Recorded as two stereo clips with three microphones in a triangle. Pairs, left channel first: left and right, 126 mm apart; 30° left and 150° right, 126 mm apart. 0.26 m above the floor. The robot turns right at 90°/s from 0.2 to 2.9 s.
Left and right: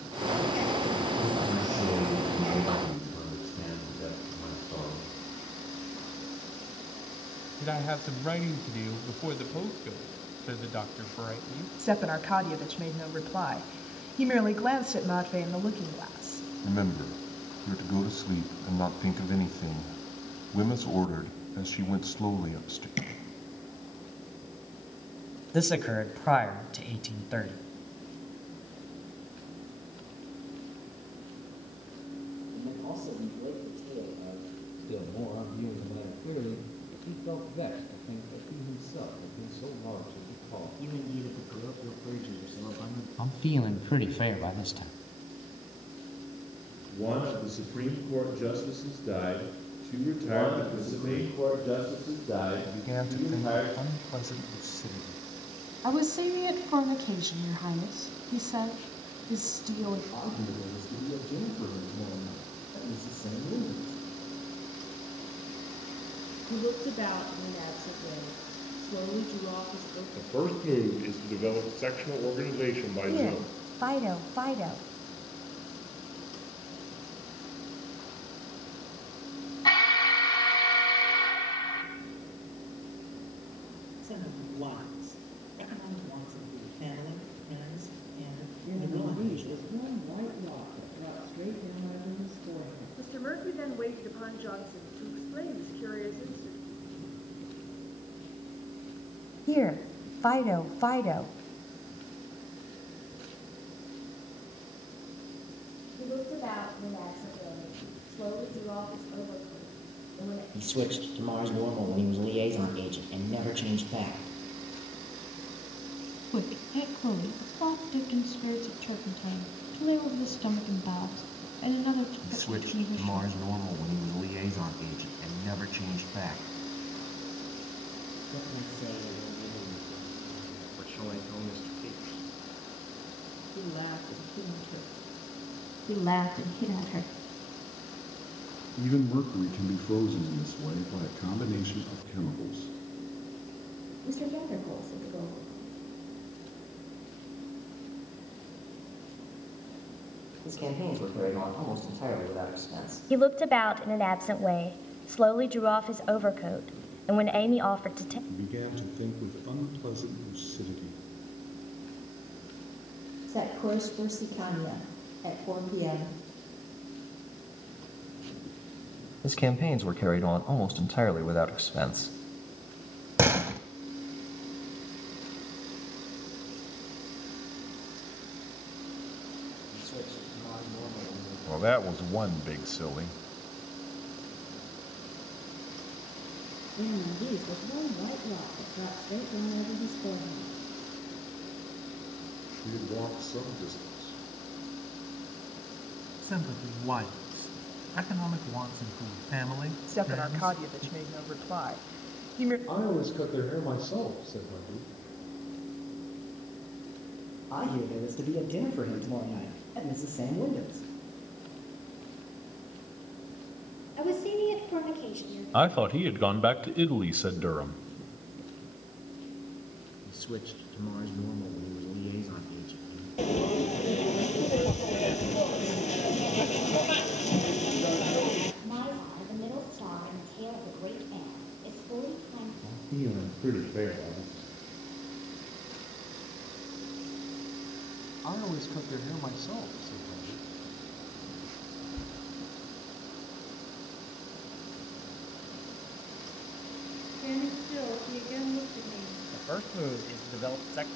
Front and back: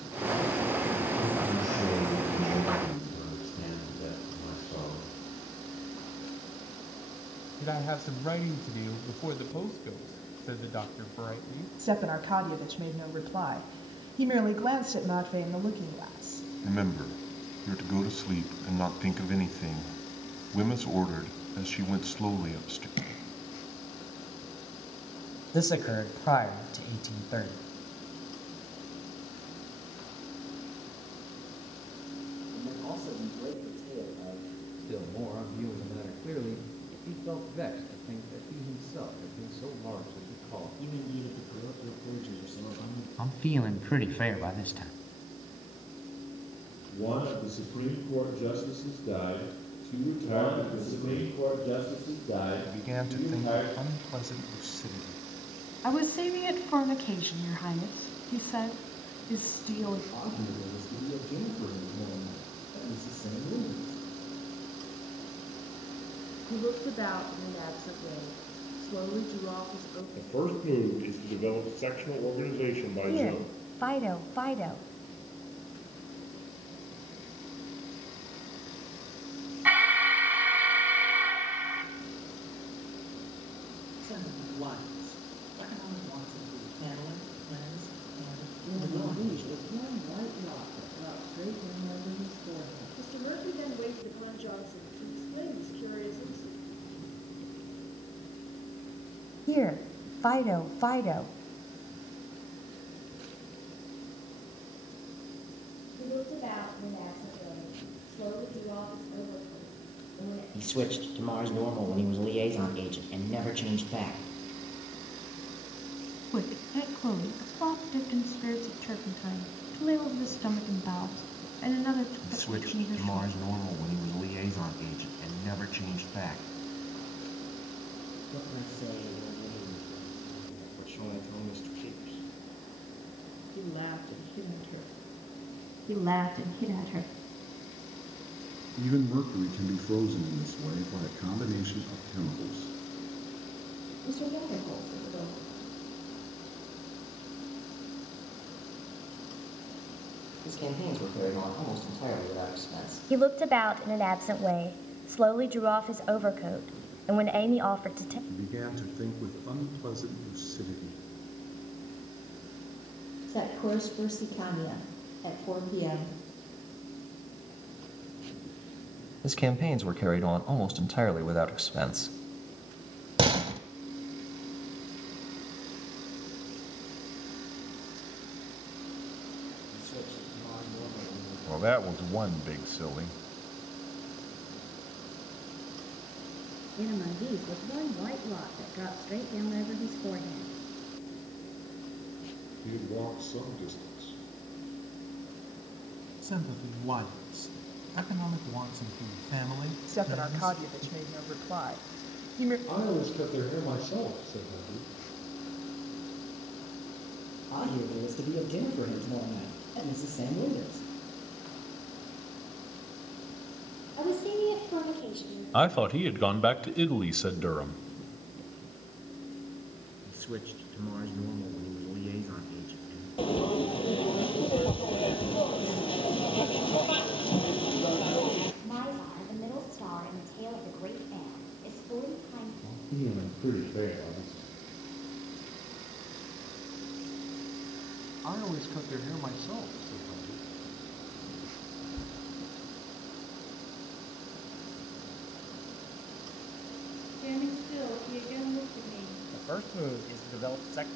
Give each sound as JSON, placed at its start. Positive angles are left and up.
{"t": 1.2, "sound": "a man speaking", "azimuth_deg": -130, "distance_m": 9.0}
{"t": 7.6, "sound": "a man speaking", "azimuth_deg": 25, "distance_m": 1.0}
{"t": 11.8, "sound": "a woman speaking", "azimuth_deg": -170, "distance_m": 1.3}
{"t": 16.6, "sound": "a man speaking", "azimuth_deg": 110, "distance_m": 1.4}
{"t": 23.0, "sound": "tapping", "azimuth_deg": 70, "distance_m": 3.5}
{"t": 25.5, "sound": "a man speaking", "azimuth_deg": 5, "distance_m": 1.7}
{"t": 32.5, "sound": "a man speaking", "azimuth_deg": -75, "distance_m": 7.5}
{"t": 34.8, "sound": "a man speaking", "azimuth_deg": 125, "distance_m": 4.0}
{"t": 40.8, "sound": "a man speaking", "azimuth_deg": 15, "distance_m": 2.5}
{"t": 43.2, "sound": "a man speaking", "azimuth_deg": 100, "distance_m": 1.7}
{"t": 46.9, "sound": "a man speaking", "azimuth_deg": 0, "distance_m": 5.0}
{"t": 50.2, "sound": "a man speaking", "azimuth_deg": 10, "distance_m": 7.5}
{"t": 52.6, "sound": "a man speaking", "azimuth_deg": 125, "distance_m": 1.5}
{"t": 55.8, "sound": "a woman speaking", "azimuth_deg": -45, "distance_m": 1.9}
{"t": 60.1, "sound": "a man speaking", "azimuth_deg": 40, "distance_m": 8.5}
{"t": 66.5, "sound": "a woman speaking", "azimuth_deg": 80, "distance_m": 3.5}
{"t": 70.2, "sound": "a man speaking", "azimuth_deg": 5, "distance_m": 4.5}
{"t": 73.1, "sound": "a woman speaking", "azimuth_deg": -40, "distance_m": 1.1}
{"t": 79.7, "sound": "an alarm", "azimuth_deg": 135, "distance_m": 2.5}
{"t": 84.0, "sound": "a man speaking", "azimuth_deg": -100, "distance_m": 7.0}
{"t": 88.6, "sound": "a woman speaking", "azimuth_deg": -95, "distance_m": 4.0}
{"t": 93.0, "sound": "a woman speaking", "azimuth_deg": 15, "distance_m": 3.5}
{"t": 99.5, "sound": "a woman speaking", "azimuth_deg": 55, "distance_m": 1.2}
{"t": 106.0, "sound": "a woman speaking", "azimuth_deg": 20, "distance_m": 9.5}
{"t": 110.5, "sound": "a man speaking", "azimuth_deg": -55, "distance_m": 5.5}
{"t": 116.3, "sound": "a woman speaking", "azimuth_deg": 95, "distance_m": 2.0}
{"t": 122.2, "sound": "a man speaking", "azimuth_deg": -30, "distance_m": 2.0}
{"t": 128.3, "sound": "a man speaking", "azimuth_deg": 70, "distance_m": 4.0}
{"t": 130.8, "sound": "a man speaking", "azimuth_deg": 10, "distance_m": 3.5}
{"t": 133.6, "sound": "a woman speaking", "azimuth_deg": 55, "distance_m": 3.0}
{"t": 135.9, "sound": "a woman speaking", "azimuth_deg": 150, "distance_m": 1.8}
{"t": 138.8, "sound": "a man speaking", "azimuth_deg": 145, "distance_m": 3.0}
{"t": 144.1, "sound": "a woman speaking", "azimuth_deg": -25, "distance_m": 5.5}
{"t": 150.4, "sound": "a man speaking", "azimuth_deg": -20, "distance_m": 9.5}
{"t": 153.1, "sound": "a woman speaking", "azimuth_deg": 155, "distance_m": 0.9}
{"t": 158.3, "sound": "a man speaking", "azimuth_deg": -95, "distance_m": 3.5}
{"t": 163.3, "sound": "a woman speaking", "azimuth_deg": -30, "distance_m": 7.5}
{"t": 169.2, "sound": "a man speaking", "azimuth_deg": 135, "distance_m": 1.0}
{"t": 173.2, "sound": "a door slam", "azimuth_deg": -150, "distance_m": 0.9}
{"t": 179.7, "sound": "a man speaking", "azimuth_deg": 30, "distance_m": 9.5}
{"t": 181.5, "sound": "a man speaking", "azimuth_deg": 165, "distance_m": 0.9}
{"t": 186.8, "sound": "a woman speaking", "azimuth_deg": 130, "distance_m": 4.5}
{"t": 192.6, "sound": "a man speaking", "azimuth_deg": 35, "distance_m": 4.5}
{"t": 196.2, "sound": "a man speaking", "azimuth_deg": -165, "distance_m": 1.5}
{"t": 199.9, "sound": "a woman speaking", "azimuth_deg": -135, "distance_m": 1.1}
{"t": 202.7, "sound": "a man speaking", "azimuth_deg": 35, "distance_m": 7.0}
{"t": 207.5, "sound": "a man speaking", "azimuth_deg": 15, "distance_m": 6.5}
{"t": 214.0, "sound": "a woman speaking", "azimuth_deg": 75, "distance_m": 5.5}
{"t": 215.5, "sound": "a man speaking", "azimuth_deg": -40, "distance_m": 1.0}
{"t": 220.1, "sound": "a man speaking", "azimuth_deg": 140, "distance_m": 2.5}
{"t": 223.2, "sound": "frying", "azimuth_deg": 70, "distance_m": 1.1}
{"t": 228.6, "sound": "a woman speaking", "azimuth_deg": -40, "distance_m": 8.5}
{"t": 232.6, "sound": "a man speaking", "azimuth_deg": -15, "distance_m": 5.0}
{"t": 238.2, "sound": "a man speaking", "azimuth_deg": 135, "distance_m": 2.0}
{"t": 242.0, "sound": "a whoosh", "azimuth_deg": 75, "distance_m": 6.0}
{"t": 247.2, "sound": "a woman speaking", "azimuth_deg": 15, "distance_m": 6.0}
{"t": 249.3, "sound": "a man speaking", "azimuth_deg": 40, "distance_m": 1.0}